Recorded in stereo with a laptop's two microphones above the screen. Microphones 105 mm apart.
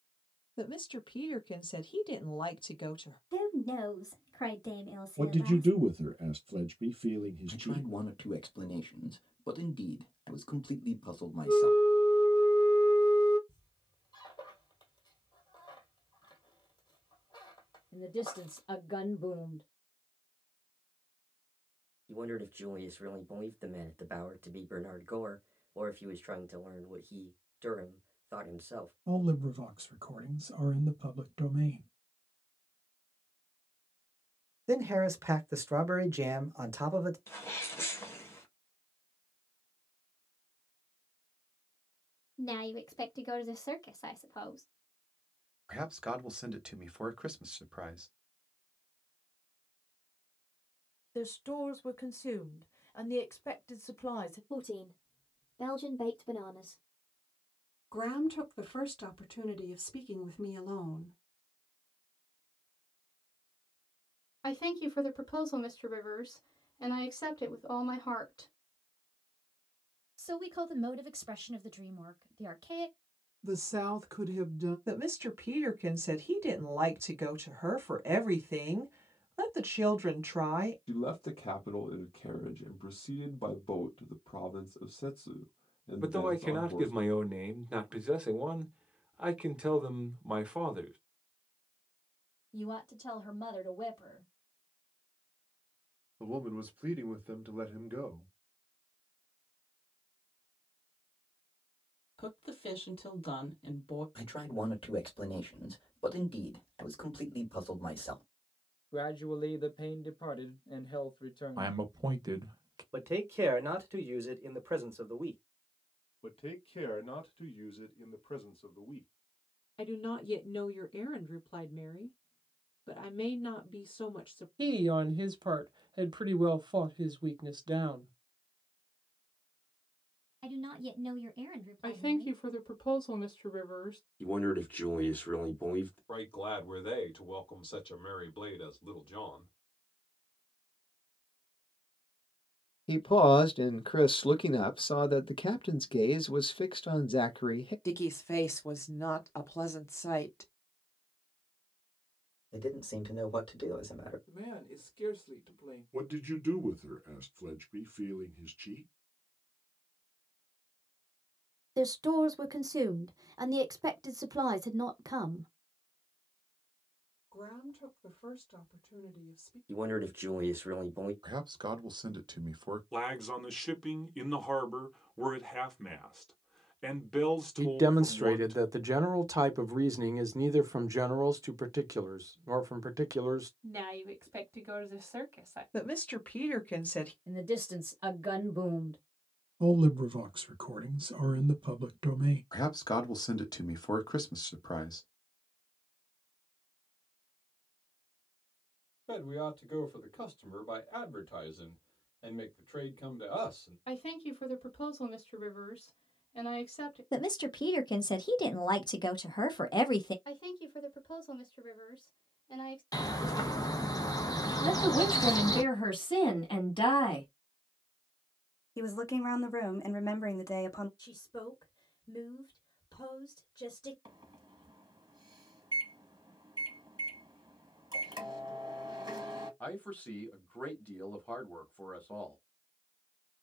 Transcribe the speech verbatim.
But Mister Peterkin said he didn't like to go to her. Who knows? Cried Dame Ilse. What did you do with her? Asked Fledgeby, feeling his I cheek. I tried one or two explanations, but indeed, I was completely puzzled myself. In the distance, a gun boomed. He wondered if Julius really believed the man at the Bower to be Bernard Gore, or if he was trying to learn what he, Durham, thought himself. All LibriVox recordings are in the public domain. Then Harris packed the strawberry jam on top of it. Now you expect to go to the circus, I suppose. Perhaps God will send it to me for a Christmas surprise. The stores were consumed, and the expected supplies... fourteen. Belgian baked bananas. Graham took the first opportunity of speaking with me alone. I thank you for the proposal, Mister Rivers, and I accept it with all my heart. So we call the mode of expression of the dream work the archaic. The South could have done... But Mister Peterkin said he didn't like to go to her for everything. Let the children try. She left the capital in a carriage and proceeded by boat to the province of Setsu. But though I cannot give my own name, not possessing one, I can tell them my father's. You ought to tell her mother to whip her. The woman was pleading with them to let him go. Cook the fish until done and boil. I tried one or two explanations, but indeed, I was completely puzzled myself. Gradually the pain departed and health returned. I am appointed. But take care not to use it in the presence of the weak. But take care not to use it in the presence of the weak. I do not yet know your errand, replied Mary, but I may not be so much surprised. He, on his part, had pretty well fought his weakness down. I do not yet know your errand, replied I thank Mary. You for the proposal, Mister Rivers. He wondered if Julius really believed. Right glad were they to welcome such a merry blade as Little John. He paused, and Chris, looking up, saw that the captain's gaze was fixed on Zachary. Dickie's face was not a pleasant sight. They didn't seem to know what to do as a matter. The man is scarcely to blame. What did you do with her? Asked Fledgeby, feeling his cheek. Their stores were consumed, and the expected supplies had not come. Graham took the first opportunity of speaking. He wondered if Julius really believed. Perhaps God will send it to me for... Flags on the shipping in the harbor were at half-mast, and bells tolled... He demonstrated that the general type of reasoning is neither from generals to particulars, nor from particulars... Now you expect to go to the circus. I... But Mister Peterkin said... In the distance, a gun boomed. All LibriVox recordings are in the public domain. Perhaps God will send it to me for a Christmas surprise. But we ought to go for the customer by advertising and make the trade come to us. I thank you for the proposal, Mister Rivers, and I accept it. But Mister Peterkin said he didn't like to go to her for everything. I thank you for the proposal, Mister Rivers, and I accept... Let the witch woman bear her sin and die. He was looking round the room and remembering the day upon... She spoke, moved, posed, gesticulated. I foresee a great deal of hard work for us all.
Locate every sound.
0.6 s a woman speaking: 50° left (ahead or behind), 0.6 m
3.3 s a woman speaking: 40° left (ahead or behind), 1.7 m
5.2 s a man speaking: 60° right (ahead or behind), 0.6 m
7.5 s a man speaking: 50° left (ahead or behind), 1.0 m
11.4 s a flute: 40° left (ahead or behind), 1.4 m
13.5 s a squeak: 45° left (ahead or behind), 1.8 m
17.9 s a woman speaking: 50° left (ahead or behind), 0.6 m
22.1 s a man speaking: 20° right (ahead or behind), 0.8 m
29.1 s a man speaking: 55° right (ahead or behind), 0.6 m
34.7 s a man speaking: 25° right (ahead or behind), 0.5 m
37.3 s a sneeze: 25° left (ahead or behind), 0.8 m
42.4 s a woman speaking: 35° left (ahead or behind), 0.8 m
45.7 s a man speaking: 10° right (ahead or behind), 0.9 m
51.1 s a woman speaking: 25° left (ahead or behind), 1.1 m
54.5 s a woman speaking: 60° left (ahead or behind), 1.1 m
57.9 s a woman speaking: 65° left (ahead or behind), 1.8 m
64.4 s a woman speaking: 40° left (ahead or behind), 1.8 m
70.2 s a woman speaking: 35° right (ahead or behind), 0.9 m
73.4 s a woman speaking: 30° right (ahead or behind), 0.6 m
74.9 s a woman speaking: 25° right (ahead or behind), 0.9 m
80.9 s a man speaking: 70° left (ahead or behind), 0.9 m
86.0 s a man speaking: 10° right (ahead or behind), 0.7 m
92.5 s a woman speaking: 40° left (ahead or behind), 1.5 m
96.2 s a man speaking: 15° right (ahead or behind), 0.8 m
102.2 s a woman speaking: 65° left (ahead or behind), 1.5 m
104.2 s a man speaking: 65° left (ahead or behind), 1.7 m
108.9 s a man speaking: 50° left (ahead or behind), 0.7 m
111.6 s a man speaking: 40° right (ahead or behind), 0.5 m
112.9 s a man speaking: 25° right (ahead or behind), 0.9 m
116.2 s a man speaking: 70° left (ahead or behind), 1.0 m
119.8 s a woman speaking: 55° left (ahead or behind), 1.1 m
124.6 s a woman speaking: 45° right (ahead or behind), 0.7 m
130.4 s a woman speaking: 40° right (ahead or behind), 0.8 m
131.8 s a woman speaking: 45° left (ahead or behind), 1.4 m
134.2 s a man speaking: 20° left (ahead or behind), 0.9 m
136.1 s a man speaking: 60° left (ahead or behind), 1.6 m
142.9 s a man speaking: 55° left (ahead or behind), 0.6 m
147.8 s a woman speaking: 30° left (ahead or behind), 0.6 m
152.5 s a man speaking: 65° left (ahead or behind), 1.7 m
154.3 s a woman speaking: 60° left (ahead or behind), 1.5 m
155.9 s a man speaking: 20° right (ahead or behind), 1.0 m
161.8 s a woman speaking: 35° right (ahead or behind), 0.5 m
167.3 s a woman speaking: 65° left (ahead or behind), 1.7 m
169.7 s a man speaking: 25° right (ahead or behind), 0.8 m
171.2 s a man speaking: 45° right (ahead or behind), 0.6 m
172.9 s a man speaking: 5° left (ahead or behind), 0.8 m
177.6 s a man speaking: 35° right (ahead or behind), 0.7 m
183.6 s a woman speaking: 25° right (ahead or behind), 1.2 m
185.7 s a woman speaking: 15° left (ahead or behind), 1.0 m
187.3 s a woman speaking: 25° right (ahead or behind), 0.8 m
189.6 s a man speaking: 55° right (ahead or behind), 0.5 m
192.5 s a man speaking: 40° left (ahead or behind), 0.9 m
199.1 s a man speaking: 55° left (ahead or behind), 1.8 m
203.9 s a woman speaking: 85° left, 1.6 m
207.1 s a woman speaking: 45° left (ahead or behind), 0.6 m
210.2 s a woman speaking: 50° left (ahead or behind), 1.4 m
212.9 s a bird: 35° left (ahead or behind), 0.6 m
214.6 s a woman speaking: 55° left (ahead or behind), 1.5 m
218.8 s a woman speaking: 30° left (ahead or behind), 0.6 m
221.0 s a woman speaking: 40° left (ahead or behind), 1.9 m
224.1 s a microwave: 45° right (ahead or behind), 1.0 m
229.6 s a man speaking: 15° left (ahead or behind), 0.9 m